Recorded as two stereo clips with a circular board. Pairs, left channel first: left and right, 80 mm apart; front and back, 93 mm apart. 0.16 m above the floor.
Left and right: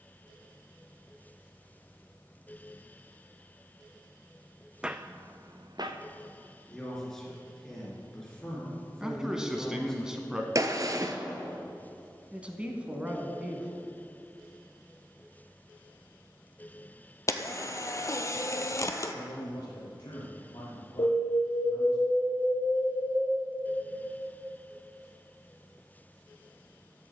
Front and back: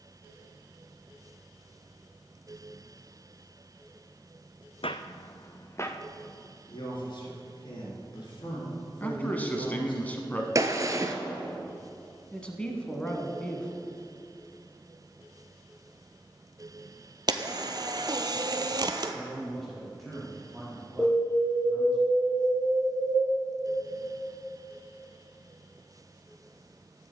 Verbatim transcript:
The officer and the firm. After assisting in the suppression. It's a beautiful road, beautiful.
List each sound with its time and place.
4.8 s footsteps: 10° right, 0.5 m; by 6.0 s 65° right, 1.1 m
6.7 s a man speaking: 5° left, 2.5 m
9.0 s a man speaking: 25° right, 1.0 m
10.6 s a gunshot: 130° right, 0.8 m
12.3 s a man speaking: 55° right, 1.1 m
17.3 s a camera shutter: 135° left, 0.6 m
19.1 s a man speaking: 90° left, 1.9 m
21.0 s an alarm: 110° left, 2 m